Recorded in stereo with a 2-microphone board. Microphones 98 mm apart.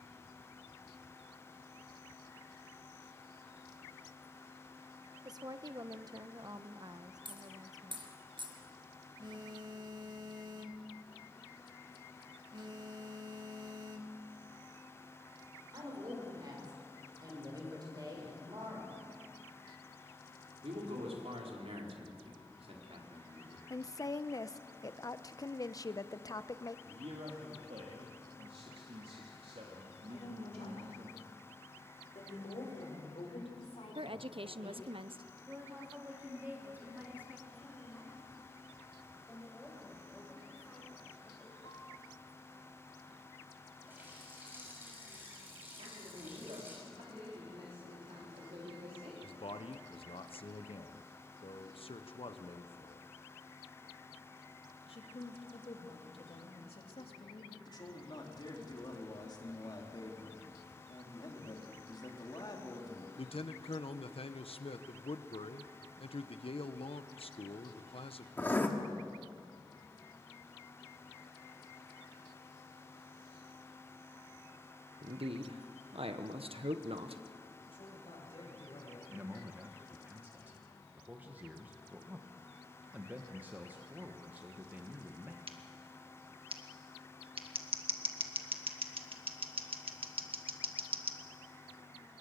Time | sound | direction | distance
5.2 | a woman speaking | 40° right (ahead or behind) | 0.9 m
7.2 | a dropped coin | 55° right (ahead or behind) | 3.5 m
9.2 | a phone buzzing | 45° right (ahead or behind) | 1.4 m
15.7 | a woman speaking | 45° right (ahead or behind) | 6.5 m
20.6 | a man speaking | 90° right | 4.5 m
23.7 | a woman speaking | 40° left (ahead or behind) | 0.6 m
26.9 | a man speaking | 75° right (ahead or behind) | 2.5 m
30.1 | a woman speaking | 80° left | 6 m
34.0 | a woman speaking | 65° right (ahead or behind) | 0.6 m
35.5 | a woman speaking | 20° right (ahead or behind) | 4 m
37.5 | a woman speaking | 10° left (ahead or behind) | 5.5 m
41.6 | a piano | 55° left (ahead or behind) | 2 m
43.9 | a running tap | 20° right (ahead or behind) | 6.5 m
45.8 | a man speaking | 80° right | 4.5 m
49.2 | a man speaking | 70° left (ahead or behind) | 1.0 m
54.9 | a woman speaking | 75° left (ahead or behind) | 2.5 m
57.6 | a man speaking | 45° left (ahead or behind) | 3.5 m
63.2 | a man speaking | 75° left (ahead or behind) | 1.0 m
68.4 | writing | 20° left (ahead or behind) | 1.7 m
75.0 | a man speaking | 75° right (ahead or behind) | 1.3 m
77.7 | a man speaking | 70° left (ahead or behind) | 7 m
79.1 | a man speaking | 20° right (ahead or behind) | 1.3 m
85.5 | scissors | 65° right (ahead or behind) | 1.7 m